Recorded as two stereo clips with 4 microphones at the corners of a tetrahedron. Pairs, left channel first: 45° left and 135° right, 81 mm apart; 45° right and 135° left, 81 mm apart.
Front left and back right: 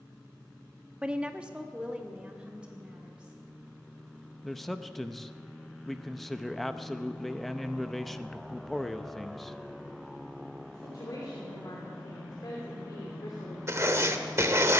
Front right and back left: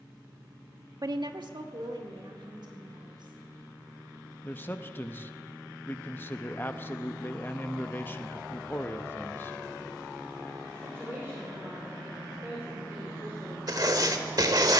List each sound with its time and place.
1.0 s a woman speaking: 150° left, 0.7 m
4.4 s a man speaking: 40° right, 0.6 m
10.7 s a woman speaking: 75° left, 3 m
13.7 s writing: 175° left, 1.0 m